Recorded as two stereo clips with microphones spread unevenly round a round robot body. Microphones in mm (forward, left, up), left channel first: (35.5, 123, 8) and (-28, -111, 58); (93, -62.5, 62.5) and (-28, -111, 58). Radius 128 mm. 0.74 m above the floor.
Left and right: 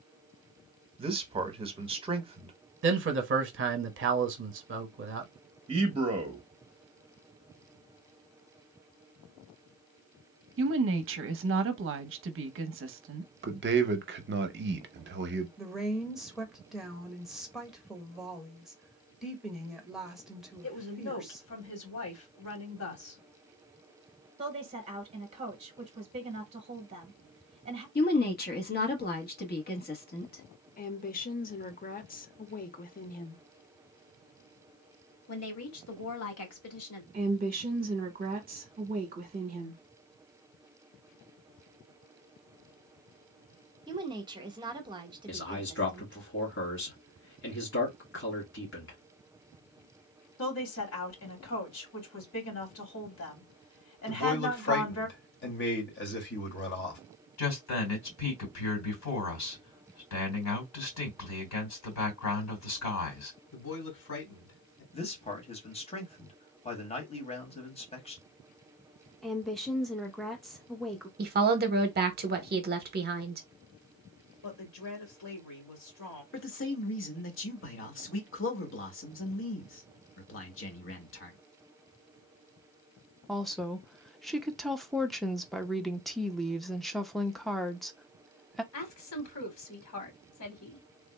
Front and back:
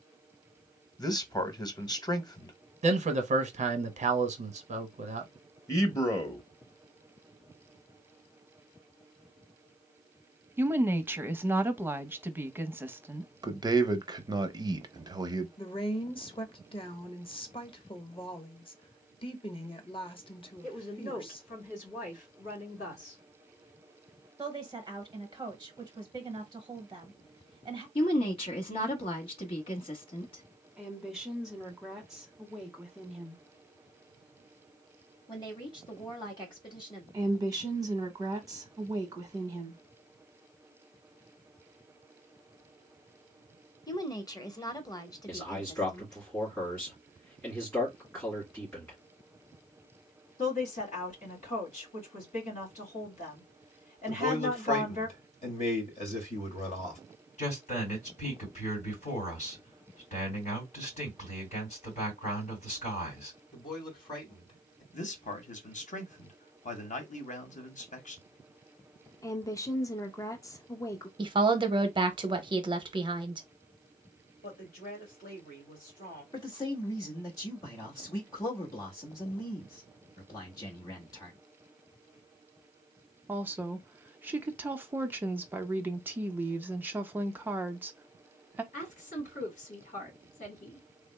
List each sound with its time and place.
1.0 s a man speaking: 30° right, 1.1 m
2.8 s a man speaking: 150° right, 0.9 m
5.7 s a man speaking: 35° right, 0.9 m
10.6 s a woman speaking: 95° right, 0.7 m
13.4 s a man speaking: 135° right, 0.8 m
15.6 s a woman speaking: 5° right, 1.2 m
20.6 s a woman speaking: 60° left, 2 m
24.4 s a woman speaking: 160° right, 1.1 m
27.9 s a woman speaking: 60° left, 0.9 m
30.8 s a woman speaking: 115° left, 0.8 m
35.3 s a woman speaking: 85° left, 1.5 m
37.1 s a woman speaking: 140° right, 1.0 m
43.9 s a woman speaking: 25° right, 1.0 m
45.3 s a man speaking: 100° left, 2 m
50.4 s a woman speaking: 65° left, 2.5 m
54.1 s a man speaking: 55° left, 1.8 m
57.4 s a man speaking: 70° left, 3 m
63.5 s a man speaking: 85° left, 3 m
64.9 s a man speaking: 20° left, 1.2 m
69.2 s a woman speaking: 20° left, 0.6 m
71.2 s a woman speaking: 150° right, 0.8 m
74.4 s a woman speaking: 65° left, 1.9 m
76.3 s a man speaking: 90° left, 1.4 m
83.3 s a woman speaking: 140° left, 0.5 m
88.7 s a woman speaking: 65° left, 2.5 m